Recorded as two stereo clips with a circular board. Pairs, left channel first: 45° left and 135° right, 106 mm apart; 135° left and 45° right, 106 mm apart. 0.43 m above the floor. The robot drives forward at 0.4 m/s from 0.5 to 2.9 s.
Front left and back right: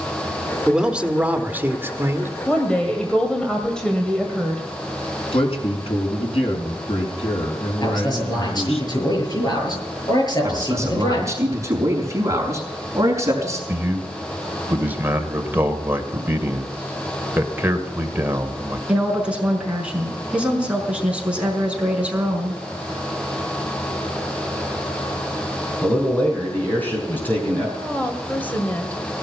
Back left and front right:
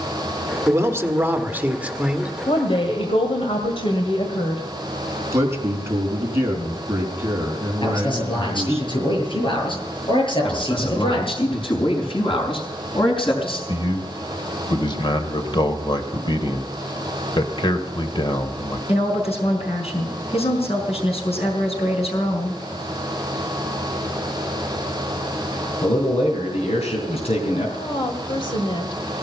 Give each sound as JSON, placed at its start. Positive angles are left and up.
{"t": 0.7, "sound": "a man speaking", "azimuth_deg": -60, "distance_m": 1.5}
{"t": 2.5, "sound": "a woman speaking", "azimuth_deg": 120, "distance_m": 1.7}
{"t": 5.3, "sound": "a man speaking", "azimuth_deg": 20, "distance_m": 5.0}
{"t": 7.8, "sound": "a man speaking", "azimuth_deg": 95, "distance_m": 7.5}
{"t": 10.4, "sound": "a man speaking", "azimuth_deg": 165, "distance_m": 5.0}
{"t": 13.7, "sound": "a man speaking", "azimuth_deg": 160, "distance_m": 1.6}
{"t": 18.9, "sound": "a woman speaking", "azimuth_deg": 145, "distance_m": 5.0}
{"t": 25.8, "sound": "a man speaking", "azimuth_deg": 115, "distance_m": 5.0}
{"t": 27.8, "sound": "a woman speaking", "azimuth_deg": 115, "distance_m": 2.0}